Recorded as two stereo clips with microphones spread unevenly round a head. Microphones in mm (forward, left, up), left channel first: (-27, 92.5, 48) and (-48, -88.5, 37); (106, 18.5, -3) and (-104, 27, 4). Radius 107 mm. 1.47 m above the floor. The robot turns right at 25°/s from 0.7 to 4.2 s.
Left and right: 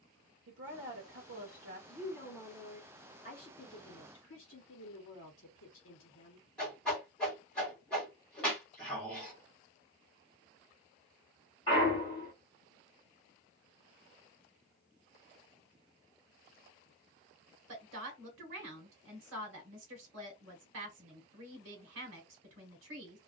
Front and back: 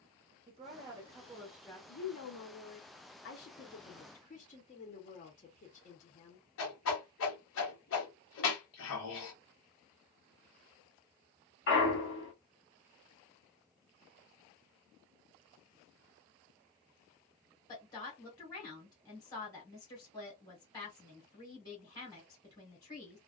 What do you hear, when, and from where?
0.5 s a woman speaking: 110° right, 1.0 m; by 1.8 s 85° right, 1.0 m
1.9 s a woman speaking: straight ahead, 0.8 m; by 6.4 s 55° left, 0.8 m
6.6 s a whoosh: straight ahead, 1.1 m
11.7 s a clunk: 15° left, 1.4 m
17.7 s a woman speaking: 75° right, 1.3 m